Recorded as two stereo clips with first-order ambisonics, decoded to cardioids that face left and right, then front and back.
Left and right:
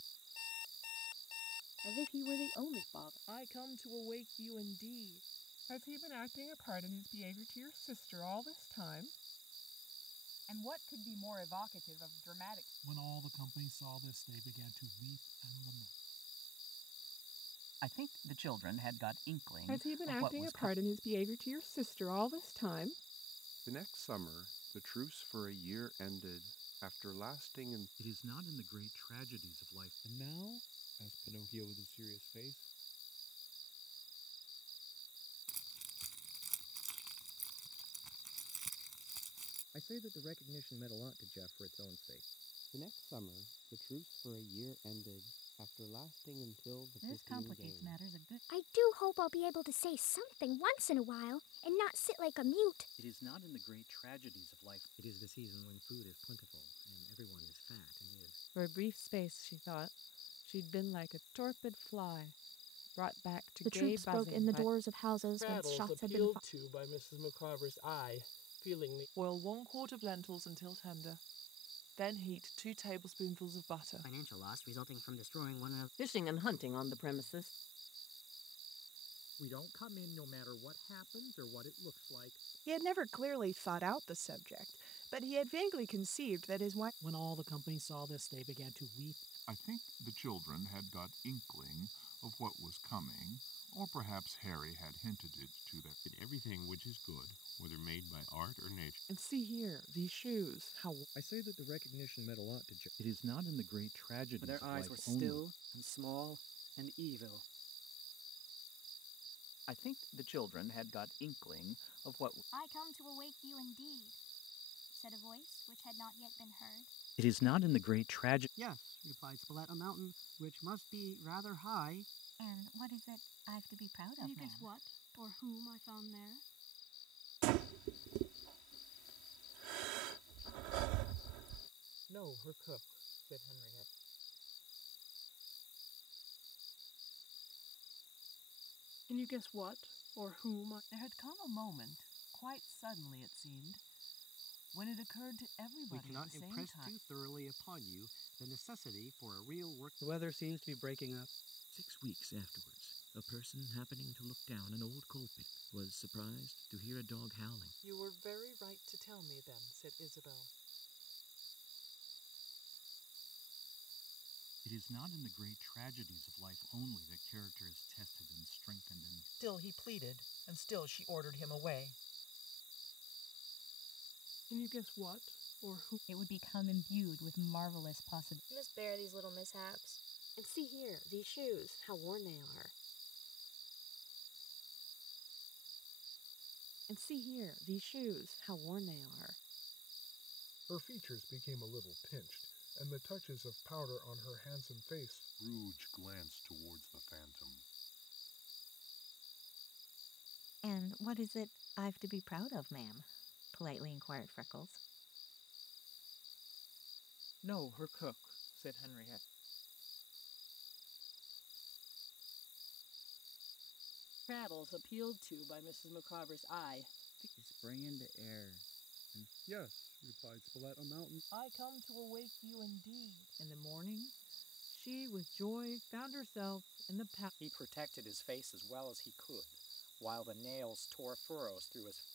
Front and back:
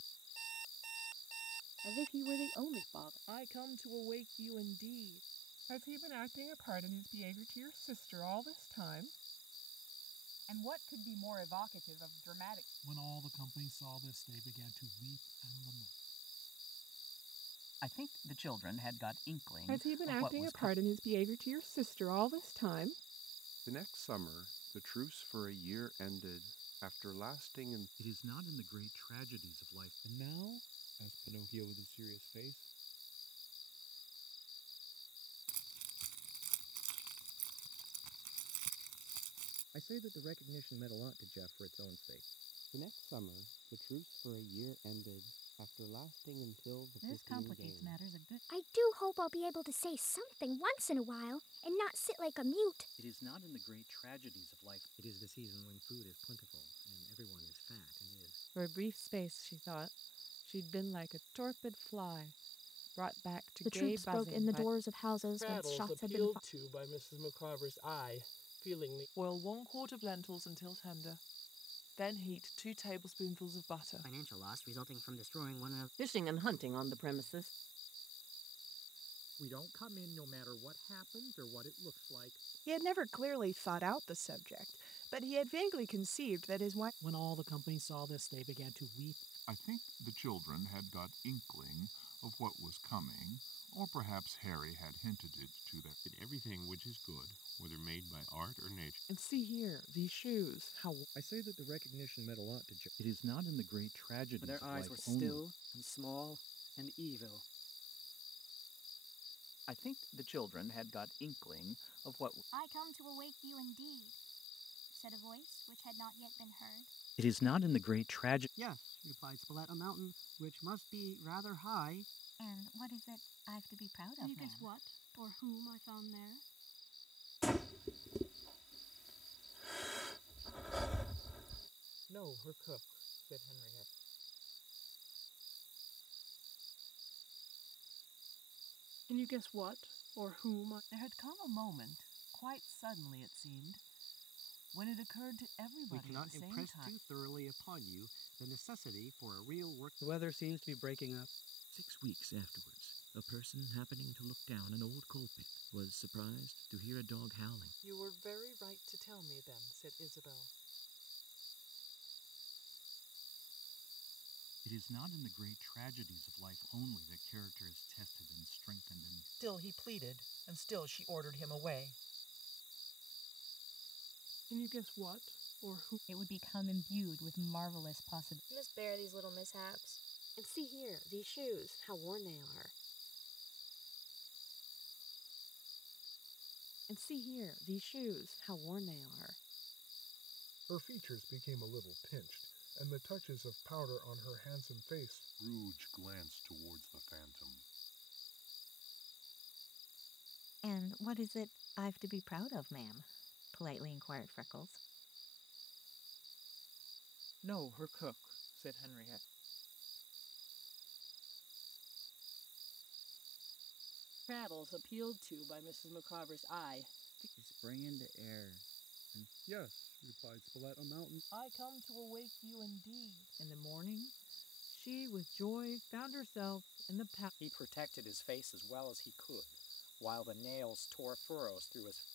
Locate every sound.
0.4 s an alarm clock: 120° left
1.8 s a woman speaking: 140° left
3.3 s a woman speaking: 170° left
5.7 s a woman speaking: 160° left
10.5 s a woman speaking: straight behind
12.8 s a man speaking: 105° right
17.8 s a man speaking: 80° right
19.7 s a woman speaking: 170° left
23.7 s a man speaking: 150° right
28.0 s a man speaking: 155° right
30.0 s a man speaking: 175° left
35.5 s keys jangling: 165° right
39.7 s a man speaking: 175° left
42.7 s a man speaking: straight behind
47.0 s a woman speaking: 150° right
48.5 s a woman speaking: 85° left
53.0 s a man speaking: 65° left
55.0 s a man speaking: 85° left
58.5 s a woman speaking: 100° left
63.6 s a woman speaking: 70° right
65.4 s a woman speaking: 75° left
69.2 s a woman speaking: 60° right
74.0 s a man speaking: 100° left
76.0 s a woman speaking: 130° left
79.4 s a man speaking: 105° left
82.7 s a woman speaking: 135° right
87.0 s a man speaking: 165° right
89.5 s a man speaking: 155° right
96.0 s a man speaking: 95° left
99.1 s a woman speaking: 20° right
101.2 s a man speaking: 120° left
103.0 s a man speaking: 145° right
104.4 s a man speaking: 75° right
109.7 s a man speaking: 65° left
112.5 s a woman speaking: 155° left
117.2 s a man speaking: 65° left
118.6 s a man speaking: 135° right
122.4 s a woman speaking: 80° right
124.2 s a woman speaking: 160° right
127.4 s breathing: 90° right
132.1 s a woman speaking: 125° right
139.1 s a woman speaking: 160° left
140.9 s a woman speaking: 160° left
145.9 s a man speaking: 175° right
150.0 s a man speaking: 20° left
151.7 s a man speaking: 175° left
157.8 s a woman speaking: 120° right
164.7 s a man speaking: 155° right
169.4 s a man speaking: 115° left
174.5 s a woman speaking: 130° left
176.1 s a woman speaking: 85° left
178.5 s a woman speaking: 140° right
180.4 s a woman speaking: 85° left
186.9 s a woman speaking: 60° right
190.7 s a man speaking: 170° left
195.4 s a man speaking: 145° left
200.6 s a woman speaking: 50° left
207.4 s a woman speaking: 115° left
214.3 s a woman speaking: 115° left
217.4 s a man speaking: 145° left
219.5 s a man speaking: 145° right
221.3 s a woman speaking: 105° right
223.4 s a woman speaking: 10° left
227.4 s a man speaking: 10° right